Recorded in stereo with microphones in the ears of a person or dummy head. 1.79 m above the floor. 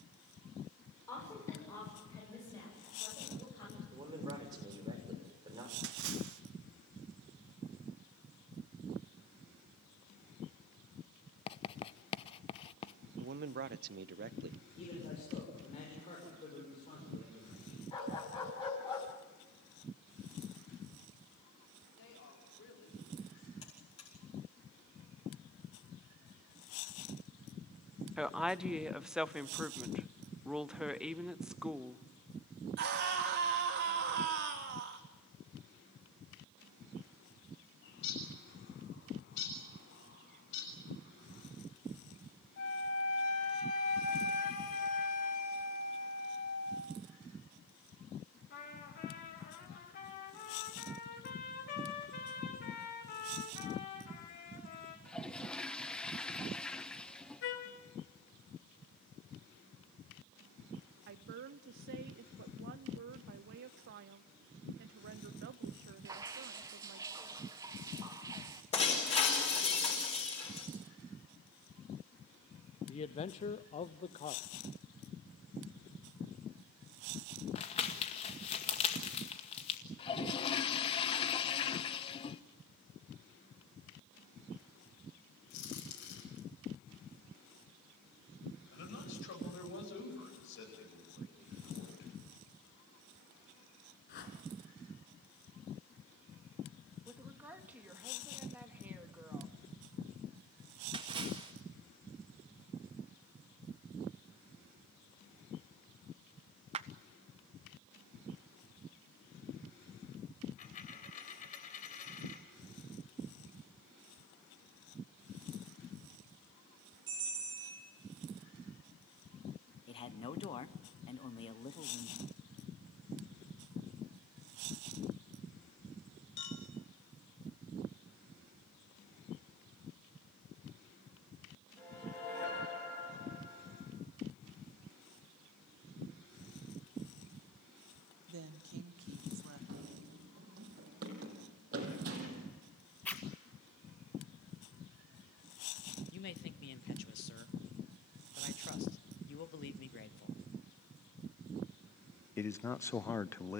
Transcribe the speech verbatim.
Often and often had mismatched causing people coming. The woman brought it to me directly, but not. The woman brought it to me directly. Even as I spoke, the magic carpet could have responded. Her idea of self-improvement ruled her even at school. The Adventure of the Cart. And a nice trouble there was over it, said the good lady. With regard to your husband and that hair girl, had no door and only a little window. Then King Keats left. You may think me impetuous, sir, but I trust you will believe me grateful. It is not so hard to live.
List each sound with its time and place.
1.1 s a woman speaking: 10° left (ahead or behind), 7.5 m; by 3.8 s 15° left (ahead or behind), 11 m
3.9 s a man speaking: 30° right (ahead or behind), 6.5 m
5.8 s a splash: 60° right (ahead or behind), 1.3 m
11.5 s writing: 25° left (ahead or behind), 0.5 m
13.2 s a man speaking: 55° right (ahead or behind), 0.6 m
14.8 s a man speaking: 30° left (ahead or behind), 6.5 m
17.9 s a dog barking: 30° left (ahead or behind), 5.5 m
22.0 s a woman speaking: 65° left (ahead or behind), 6 m
23.6 s a buzzer: 35° left (ahead or behind), 5 m
28.2 s a woman speaking: centre (ahead or behind), 0.7 m
32.8 s a scream: 50° right (ahead or behind), 2.5 m
37.8 s a bird: 60° left (ahead or behind), 7 m
42.6 s a flute: 50° left (ahead or behind), 2.5 m
48.5 s a trumpet: 55° left (ahead or behind), 3.5 m
55.0 s a toilet flushing: centre (ahead or behind), 0.8 m
57.4 s a trumpet: 60° left (ahead or behind), 2.5 m
61.1 s a woman speaking: 50° right (ahead or behind), 0.6 m
66.0 s dripping: 20° right (ahead or behind), 1.5 m
68.7 s breaking glass: 35° left (ahead or behind), 6.5 m
72.9 s a man speaking: 30° left (ahead or behind), 0.6 m
77.5 s crumpling: 30° left (ahead or behind), 1.9 m
80.0 s a toilet flushing: 25° left (ahead or behind), 1.0 m
85.5 s a crack: 85° left, 8.5 m
88.7 s a man speaking: 60° left (ahead or behind), 10 m
94.1 s a whoosh: 50° left (ahead or behind), 4 m
97.0 s a woman speaking: 15° right (ahead or behind), 2.5 m
100.9 s a splash: 25° right (ahead or behind), 1.8 m
106.7 s a clap: 30° right (ahead or behind), 0.6 m
110.6 s a dropped coin: 40° left (ahead or behind), 3 m
117.1 s a bell: 25° right (ahead or behind), 8.5 m
119.9 s a man speaking: 35° left (ahead or behind), 0.9 m
126.4 s a clink: 35° left (ahead or behind), 3.5 m
131.8 s a whoosh: 5° left (ahead or behind), 9.5 m
138.3 s a woman speaking: 65° right (ahead or behind), 1.0 m
139.7 s running footsteps: 60° right (ahead or behind), 5 m; by 142.5 s 50° right (ahead or behind), 4 m
143.1 s a zipper: 5° left (ahead or behind), 2.0 m
146.1 s a man speaking: 55° left (ahead or behind), 0.9 m
152.4 s a man speaking: 20° left (ahead or behind), 0.5 m